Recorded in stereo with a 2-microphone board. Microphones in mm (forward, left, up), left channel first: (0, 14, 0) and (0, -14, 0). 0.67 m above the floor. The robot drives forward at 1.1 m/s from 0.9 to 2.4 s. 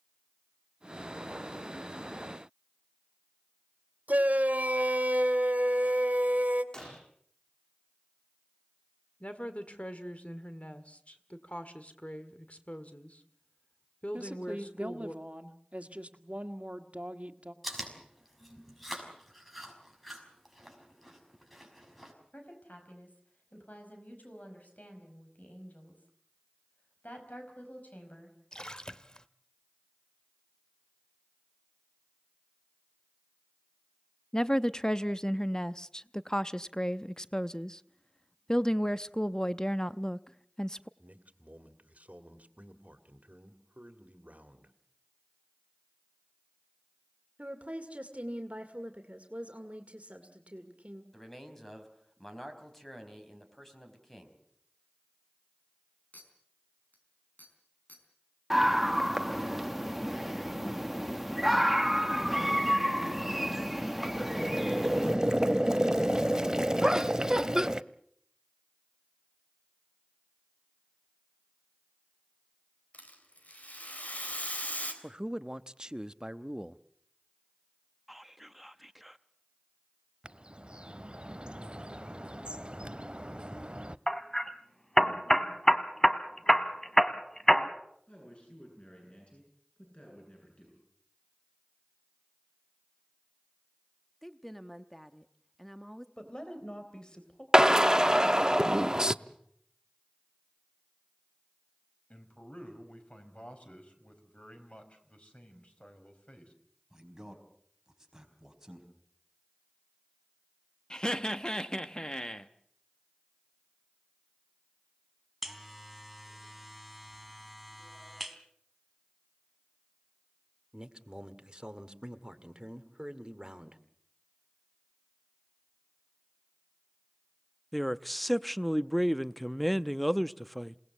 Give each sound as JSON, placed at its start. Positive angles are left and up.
{"t": 4.1, "sound": "a shout", "side_deg": -70, "distance_m": 2.0}
{"t": 6.7, "sound": "breaking glass", "side_deg": 30, "distance_m": 8.0}
{"t": 9.2, "sound": "a woman speaking", "side_deg": 55, "distance_m": 1.6}
{"t": 14.1, "sound": "a woman speaking", "side_deg": -55, "distance_m": 1.8}
{"t": 17.6, "sound": "chewing", "side_deg": 5, "distance_m": 5.5}
{"t": 22.3, "sound": "a woman speaking", "side_deg": 75, "distance_m": 5.0}
{"t": 28.5, "sound": "a splash", "side_deg": 30, "distance_m": 0.7}
{"t": 34.3, "sound": "a woman speaking", "side_deg": 20, "distance_m": 0.6}
{"t": 41.0, "sound": "a man speaking", "side_deg": -65, "distance_m": 2.5}
{"t": 47.4, "sound": "a woman speaking", "side_deg": -55, "distance_m": 2.0}
{"t": 51.1, "sound": "a man speaking", "side_deg": 10, "distance_m": 4.0}
{"t": 56.1, "sound": "a clink", "side_deg": 85, "distance_m": 4.5}
{"t": 58.5, "sound": "a scream", "side_deg": -5, "distance_m": 0.8}
{"t": 64.2, "sound": "boiling", "side_deg": -20, "distance_m": 0.5}
{"t": 66.8, "sound": "laughter", "side_deg": -20, "distance_m": 0.6}
{"t": 72.9, "sound": "a rattle", "side_deg": 70, "distance_m": 3.5}
{"t": 75.0, "sound": "a man speaking", "side_deg": -30, "distance_m": 0.7}
{"t": 78.1, "sound": "whispering", "side_deg": -5, "distance_m": 0.7}
{"t": 80.2, "sound": "a bird", "side_deg": -35, "distance_m": 0.5}
{"t": 84.1, "sound": "hammering", "side_deg": 15, "distance_m": 1.4}
{"t": 88.1, "sound": "a man speaking", "side_deg": 40, "distance_m": 9.0}
{"t": 94.2, "sound": "a woman speaking", "side_deg": 5, "distance_m": 1.0}
{"t": 96.2, "sound": "a woman speaking", "side_deg": 30, "distance_m": 2.5}
{"t": 97.5, "sound": "a drill", "side_deg": -25, "distance_m": 0.6}
{"t": 102.1, "sound": "a man speaking", "side_deg": 45, "distance_m": 4.5}
{"t": 106.9, "sound": "a man speaking", "side_deg": -15, "distance_m": 4.5}
{"t": 110.9, "sound": "laughter", "side_deg": 25, "distance_m": 0.8}
{"t": 115.4, "sound": "a buzzer", "side_deg": 0, "distance_m": 1.9}
{"t": 120.7, "sound": "a man speaking", "side_deg": -30, "distance_m": 1.8}
{"t": 127.7, "sound": "a man speaking", "side_deg": 0, "distance_m": 0.5}